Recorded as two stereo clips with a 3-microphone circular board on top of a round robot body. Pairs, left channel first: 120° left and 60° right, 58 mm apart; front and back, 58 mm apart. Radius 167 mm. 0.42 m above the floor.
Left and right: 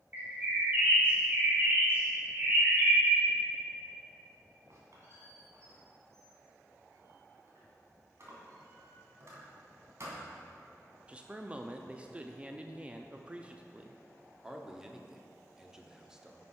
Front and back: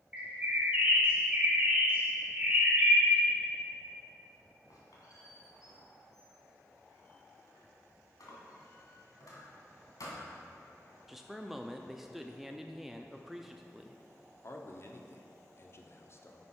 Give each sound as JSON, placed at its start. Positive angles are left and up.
{"t": 0.1, "sound": "a bird", "azimuth_deg": -115, "distance_m": 2.5}
{"t": 4.7, "sound": "a squeak", "azimuth_deg": -20, "distance_m": 2.5}
{"t": 11.1, "sound": "a man speaking", "azimuth_deg": -100, "distance_m": 0.8}
{"t": 14.4, "sound": "a man speaking", "azimuth_deg": 15, "distance_m": 1.2}